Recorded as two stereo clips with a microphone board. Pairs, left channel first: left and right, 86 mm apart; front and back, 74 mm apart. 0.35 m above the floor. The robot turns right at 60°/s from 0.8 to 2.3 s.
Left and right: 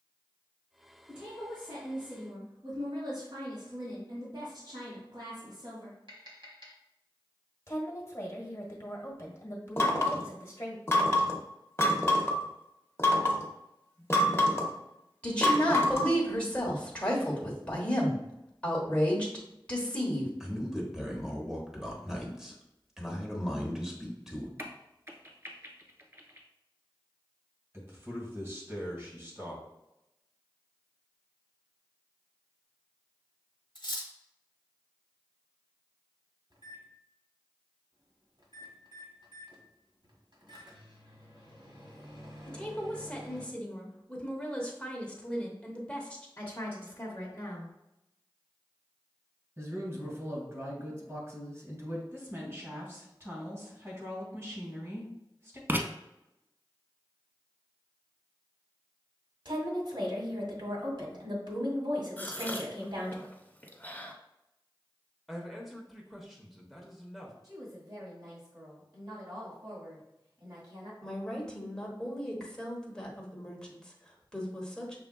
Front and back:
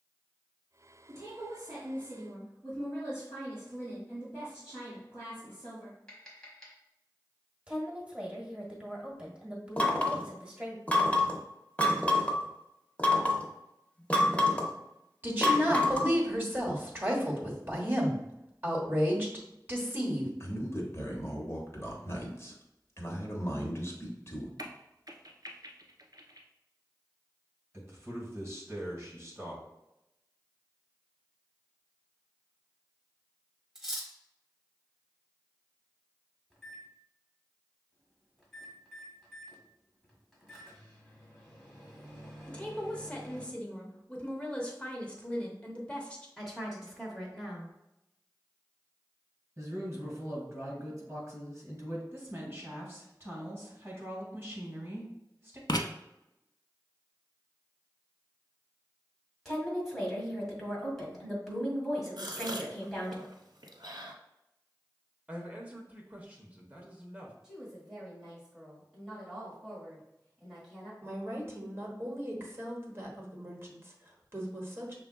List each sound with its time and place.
1.1 s a woman speaking: 175° right, 1.8 m; by 6.0 s 100° right, 1.8 m
6.1 s tapping: 80° right, 1.3 m
7.7 s a woman speaking: 115° left, 1.4 m
9.8 s knocking: 55° left, 0.7 m
15.2 s a woman speaking: 155° left, 1.1 m
20.4 s a man speaking: 10° right, 1.0 m
24.6 s a crack: 150° right, 0.7 m
27.7 s a man speaking: 135° right, 2.0 m
33.8 s cutlery clinking: 100° left, 0.9 m
36.5 s a microwave: 90° right, 1.6 m
42.5 s a woman speaking: 35° left, 0.8 m
46.4 s a woman speaking: 100° left, 0.9 m
49.6 s a man speaking: 140° right, 2 m
52.1 s a woman speaking: 135° right, 2 m
55.7 s writing: 25° right, 0.6 m
59.5 s a woman speaking: 90° right, 1.7 m
62.2 s a gasp: 160° left, 0.8 m
65.3 s a man speaking: 175° right, 0.8 m
67.4 s a woman speaking: 100° right, 1.6 m
71.0 s a woman speaking: 165° left, 1.0 m